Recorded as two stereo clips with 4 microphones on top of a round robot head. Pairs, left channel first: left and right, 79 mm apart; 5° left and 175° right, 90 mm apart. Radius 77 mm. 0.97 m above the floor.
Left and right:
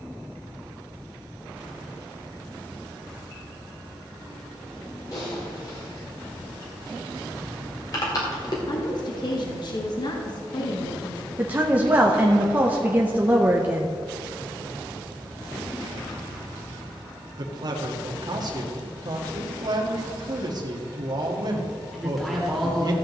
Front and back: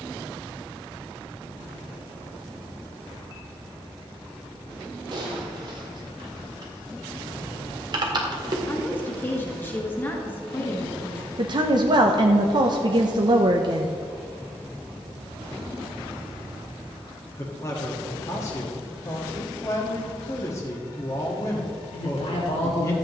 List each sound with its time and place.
5.1 s typing on a keyboard: 145° left, 1.8 m
8.7 s a woman speaking: 70° left, 1.5 m
11.4 s a woman speaking: 155° right, 0.7 m
17.4 s a man speaking: 55° right, 1.6 m
21.9 s a man speaking: straight ahead, 3 m